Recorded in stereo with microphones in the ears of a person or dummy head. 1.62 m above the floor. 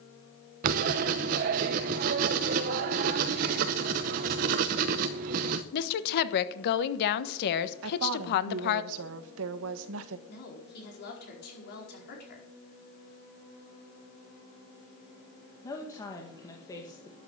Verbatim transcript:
Mister Tebrick, going downstairs, At pitched bottom, upon the you will par- observe there was nothing. No, he has loved her too well to hurt her. No time can efface the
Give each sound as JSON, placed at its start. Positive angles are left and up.
{"t": 0.6, "sound": "writing", "side_deg": -40, "distance_m": 0.8}
{"t": 5.7, "sound": "a woman speaking", "side_deg": 55, "distance_m": 1.2}
{"t": 7.8, "sound": "a woman speaking", "side_deg": -75, "distance_m": 1.5}
{"t": 10.3, "sound": "a woman speaking", "side_deg": 60, "distance_m": 4.5}
{"t": 15.6, "sound": "a woman speaking", "side_deg": 20, "distance_m": 2.0}